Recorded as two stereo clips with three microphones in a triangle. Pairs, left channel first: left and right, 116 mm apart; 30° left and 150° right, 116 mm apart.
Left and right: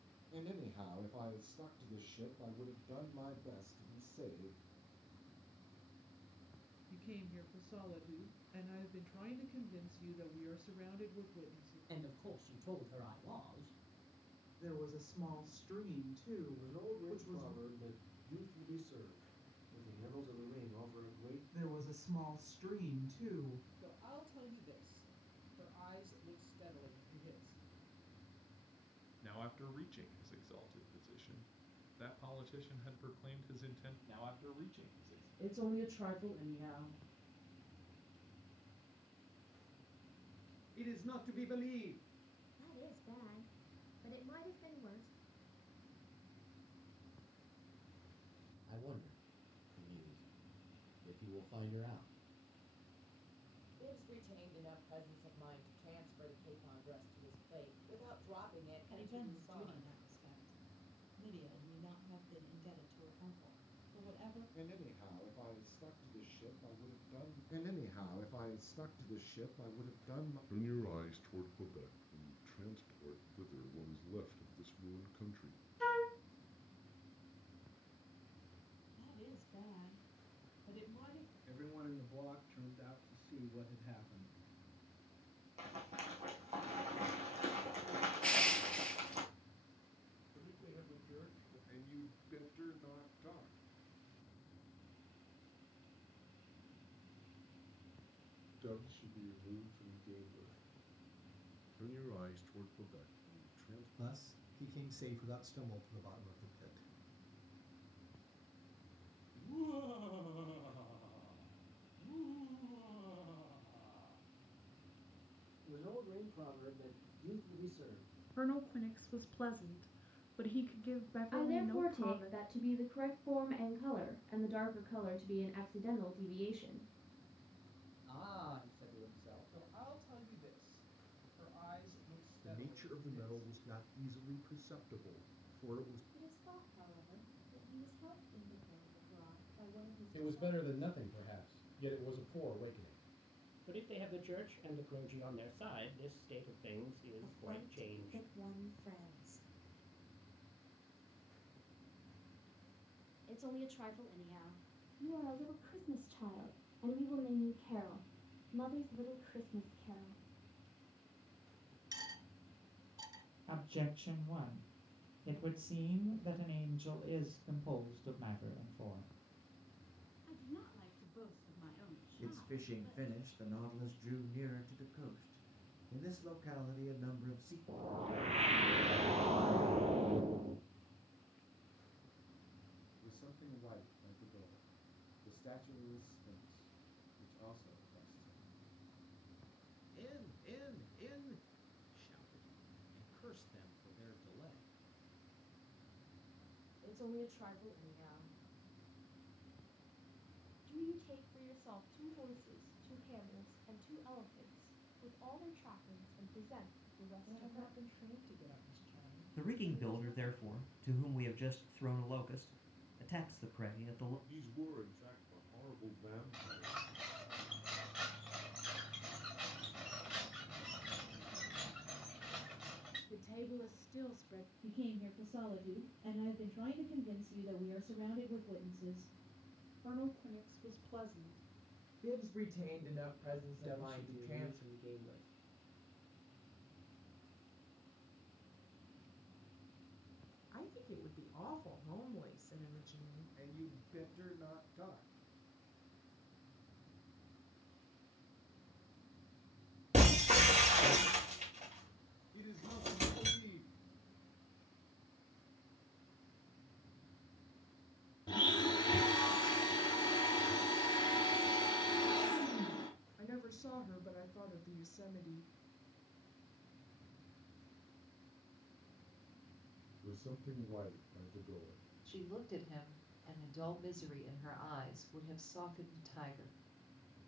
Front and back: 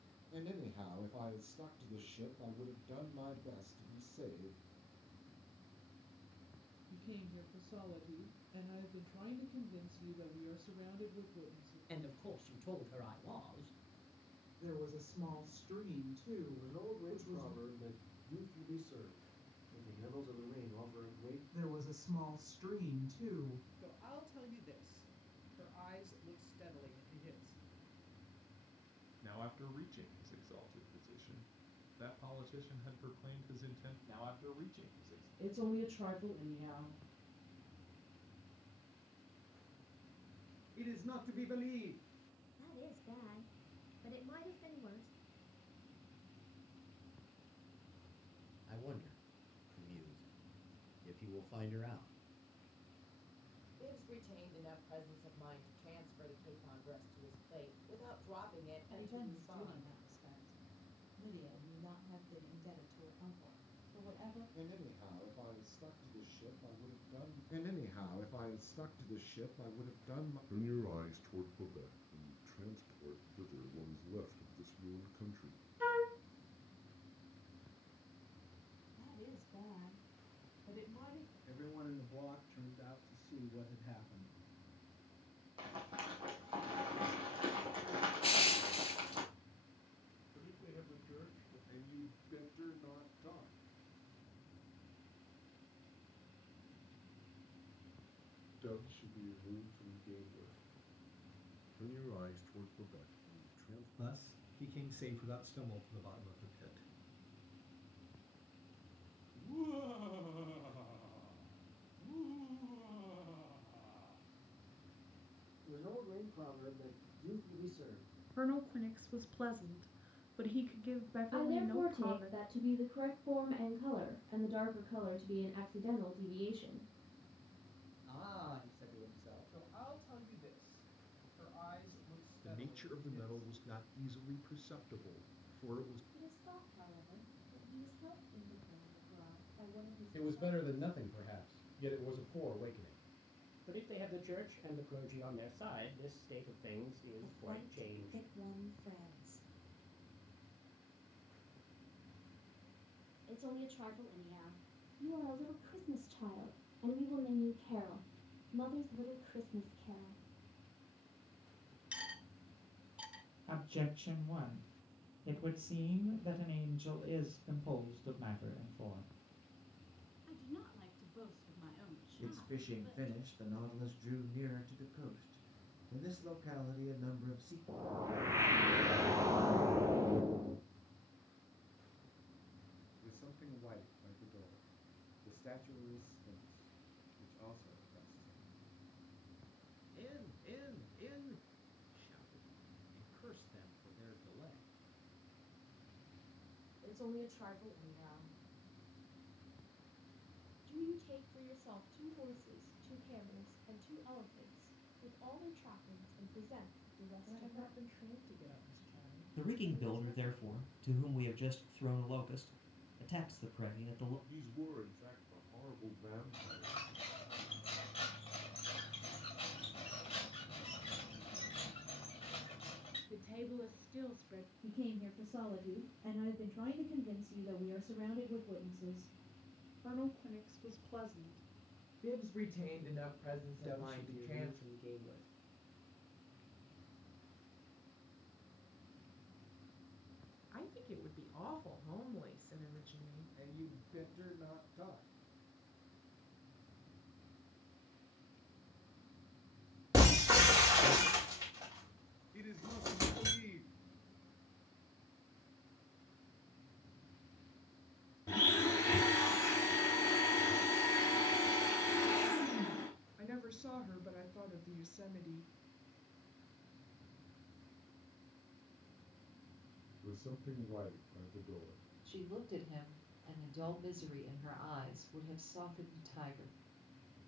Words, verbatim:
And anyhow, if I had stuck to the ship, I would have done my best to be saved. You came here for solitude, and I have been trying to convince you that we are surrounded with witnesses. And of course you told her I was. There was a small stream, too. An old rich proverb that youth will be served. If the handles of the ring offer a great... There was a small stream, too. So I'll tell you this. Her eyes looked steadily into his. Now after reaching his exalted position, that politician had proclaimed his intent now after reaching his intent. It's only a trifle anyhow. It is not to be believed. That is bad, but it might have been worse. I wonder, he mused, if he will find her out. Bibbs retained enough presence of mind to transfer the capon dress to his plate without dropping it and to respond. In that respect. Lydia need not have been indebted to her uncle for whatever. And anyhow, if I had stuck to the ship, I would have done. And anyhow, if I had stuck to the ship, I would have done. My... Turn your eyes toward Quebec and transport thither what is left of this ruined country. That is bad, but it might have. Everyone in the block turned out to see what had happened. Couldn't we have returned? And you'd better not talk. Doves should be removed from the gangway. Turn your eyes toward Quebec and transport. Thus, he came safe without stumble to the bottom of the pit. There's an old rain proverb that youth will be served. Colonel Quinnox was pleasant, but he could give Beverly no comment. I therefore take that to be the correct form and color, and the darker color to be an accidental deviation. Ah, he said to himself. So I'll tell you this. Her eyes looked steadily. The nature of the metal was not easily perceptible, for it was... It is thought, however, that he was helped into the garage by one of his... It was better than nothing, perhaps, yet it was a poor awakening. But if they have the church and the clergy on their side, this state of things is a quite changed. That one friends. It's only a trifle anyhow. You are a little Christmas child, and we will name you Carol. Mother's little Christmas carol. Objection one. It would seem that an angel is composed of matter and form. I do not like to boast of my own child. Its fishing but... finished, the Nautilus drew nearer to the coast. In this locality, a number of sea... With something white like the door, the statue of the Sphinx, which also passed him. In, in, in, he shouted, and cursed them for their delay. It's only a trifle anyhow. Do you take for yourself two horses, two hammers, and two elephants, with all their trappings, and present the rest of them? I have not been trained to get up this time. The rigging builder, therefore, to whom we have just thrown a locust, attacks the prey at the lo- These were, in fact, the horrible vampires. The table is still spread. You came here for solitude, and I have been trying to convince you that we are surrounded with witnesses. Colonel Quinnox was pleasant. Bibbs retained enough presence of mind to transfer the gateway. I think it would be awful homely, said Imogen. And you'd better not talk. It is not to be believed. I never saw her, but I thought of the Yosemite. There was something white at the door. She looked at him, and a dull misery in her eyes would have softened the tiger.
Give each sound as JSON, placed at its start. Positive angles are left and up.
{"t": 0.3, "sound": "a man speaking", "azimuth_deg": -115, "distance_m": 3.0}
{"t": 6.9, "sound": "a woman speaking", "azimuth_deg": -165, "distance_m": 2.0}
{"t": 11.9, "sound": "a man speaking", "azimuth_deg": -50, "distance_m": 2.0}
{"t": 14.6, "sound": "a woman speaking", "azimuth_deg": -175, "distance_m": 4.5}
{"t": 16.5, "sound": "a man speaking", "azimuth_deg": -75, "distance_m": 4.5}
{"t": 21.5, "sound": "a woman speaking", "azimuth_deg": -95, "distance_m": 5.5}
{"t": 23.8, "sound": "a woman speaking", "azimuth_deg": -70, "distance_m": 2.0}
{"t": 29.2, "sound": "a man speaking", "azimuth_deg": -175, "distance_m": 1.8}
{"t": 34.1, "sound": "a man speaking", "azimuth_deg": -95, "distance_m": 4.5}
{"t": 35.4, "sound": "a woman speaking", "azimuth_deg": -150, "distance_m": 2.5}
{"t": 40.8, "sound": "a man speaking", "azimuth_deg": 165, "distance_m": 1.8}
{"t": 42.6, "sound": "a woman speaking", "azimuth_deg": 65, "distance_m": 1.4}
{"t": 48.7, "sound": "a man speaking", "azimuth_deg": -65, "distance_m": 1.8}
{"t": 53.8, "sound": "a woman speaking", "azimuth_deg": -60, "distance_m": 4.0}
{"t": 58.9, "sound": "a woman speaking", "azimuth_deg": -95, "distance_m": 3.0}
{"t": 64.5, "sound": "a man speaking", "azimuth_deg": 165, "distance_m": 3.0}
{"t": 67.5, "sound": "a man speaking", "azimuth_deg": 65, "distance_m": 1.1}
{"t": 70.5, "sound": "a man speaking", "azimuth_deg": 165, "distance_m": 1.3}
{"t": 75.8, "sound": "a flute", "azimuth_deg": 170, "distance_m": 0.6}
{"t": 79.0, "sound": "a woman speaking", "azimuth_deg": 90, "distance_m": 3.0}
{"t": 81.5, "sound": "a man speaking", "azimuth_deg": -15, "distance_m": 2.0}
{"t": 85.6, "sound": "a rattle", "azimuth_deg": -110, "distance_m": 3.5}
{"t": 88.2, "sound": "crushing", "azimuth_deg": 10, "distance_m": 0.6}
{"t": 90.3, "sound": "a man speaking", "azimuth_deg": -45, "distance_m": 2.5}
{"t": 91.7, "sound": "a man speaking", "azimuth_deg": 25, "distance_m": 2.0}
{"t": 98.6, "sound": "a man speaking", "azimuth_deg": -45, "distance_m": 3.5}
{"t": 101.8, "sound": "a man speaking", "azimuth_deg": 5, "distance_m": 1.4}
{"t": 104.0, "sound": "a man speaking", "azimuth_deg": -90, "distance_m": 1.6}
{"t": 109.3, "sound": "laughter", "azimuth_deg": 110, "distance_m": 3.0}
{"t": 115.7, "sound": "a man speaking", "azimuth_deg": -110, "distance_m": 4.0}
{"t": 118.4, "sound": "a woman speaking", "azimuth_deg": 150, "distance_m": 1.4}
{"t": 121.3, "sound": "a woman speaking", "azimuth_deg": -170, "distance_m": 1.9}
{"t": 128.1, "sound": "a man speaking", "azimuth_deg": -105, "distance_m": 2.5}
{"t": 129.5, "sound": "a woman speaking", "azimuth_deg": -45, "distance_m": 4.0}
{"t": 132.4, "sound": "a man speaking", "azimuth_deg": -50, "distance_m": 1.3}
{"t": 136.1, "sound": "a woman speaking", "azimuth_deg": -130, "distance_m": 4.0}
{"t": 140.1, "sound": "a man speaking", "azimuth_deg": 70, "distance_m": 2.0}
{"t": 143.7, "sound": "a man speaking", "azimuth_deg": -100, "distance_m": 2.5}
{"t": 147.2, "sound": "a woman speaking", "azimuth_deg": -145, "distance_m": 1.8}
{"t": 153.3, "sound": "a woman speaking", "azimuth_deg": 180, "distance_m": 2.5}
{"t": 155.0, "sound": "a woman speaking", "azimuth_deg": -165, "distance_m": 4.0}
{"t": 161.9, "sound": "cutlery clinking", "azimuth_deg": -80, "distance_m": 0.8}
{"t": 163.5, "sound": "a man speaking", "azimuth_deg": -120, "distance_m": 2.5}
{"t": 170.3, "sound": "a woman speaking", "azimuth_deg": 120, "distance_m": 1.6}
{"t": 172.2, "sound": "a man speaking", "azimuth_deg": -135, "distance_m": 1.9}
{"t": 177.7, "sound": "a whoosh", "azimuth_deg": -90, "distance_m": 1.1}
{"t": 183.0, "sound": "a man speaking", "azimuth_deg": 95, "distance_m": 2.0}
{"t": 189.9, "sound": "a man speaking", "azimuth_deg": 165, "distance_m": 1.5}
{"t": 196.8, "sound": "a woman speaking", "azimuth_deg": -90, "distance_m": 5.0}
{"t": 200.7, "sound": "a woman speaking", "azimuth_deg": -170, "distance_m": 3.0}
{"t": 207.3, "sound": "a woman speaking", "azimuth_deg": -90, "distance_m": 2.5}
{"t": 209.4, "sound": "a man speaking", "azimuth_deg": 25, "distance_m": 2.0}
{"t": 214.3, "sound": "a man speaking", "azimuth_deg": -100, "distance_m": 4.0}
{"t": 216.3, "sound": "a squeak", "azimuth_deg": -10, "distance_m": 2.0}
{"t": 223.1, "sound": "a woman speaking", "azimuth_deg": 140, "distance_m": 1.5}
{"t": 224.6, "sound": "a woman speaking", "azimuth_deg": -90, "distance_m": 3.0}
{"t": 229.8, "sound": "a woman speaking", "azimuth_deg": -70, "distance_m": 2.5}
{"t": 232.0, "sound": "a woman speaking", "azimuth_deg": -35, "distance_m": 2.0}
{"t": 233.6, "sound": "a man speaking", "azimuth_deg": -55, "distance_m": 2.5}
{"t": 240.5, "sound": "a woman speaking", "azimuth_deg": 95, "distance_m": 1.6}
{"t": 243.4, "sound": "a man speaking", "azimuth_deg": -145, "distance_m": 1.7}
{"t": 249.9, "sound": "breaking glass", "azimuth_deg": -90, "distance_m": 5.0}
{"t": 252.3, "sound": "a man speaking", "azimuth_deg": 100, "distance_m": 1.5}
{"t": 258.3, "sound": "a blender", "azimuth_deg": 80, "distance_m": 2.0}
{"t": 263.2, "sound": "a woman speaking", "azimuth_deg": 130, "distance_m": 1.6}
{"t": 270.0, "sound": "a man speaking", "azimuth_deg": -85, "distance_m": 3.5}
{"t": 272.1, "sound": "a woman speaking", "azimuth_deg": 175, "distance_m": 4.0}